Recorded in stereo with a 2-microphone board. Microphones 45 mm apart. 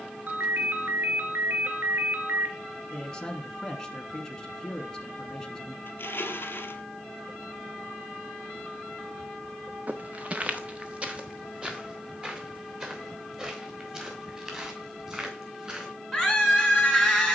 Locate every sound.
0.3 s a ringtone: 55° right (ahead or behind), 1.2 m
2.9 s a man speaking: 15° left (ahead or behind), 1.4 m
5.9 s crushing: 60° left (ahead or behind), 0.9 m
9.9 s footsteps: 35° right (ahead or behind), 0.8 m; by 15.9 s 15° right (ahead or behind), 5 m
16.1 s a scream: 5° right (ahead or behind), 1.5 m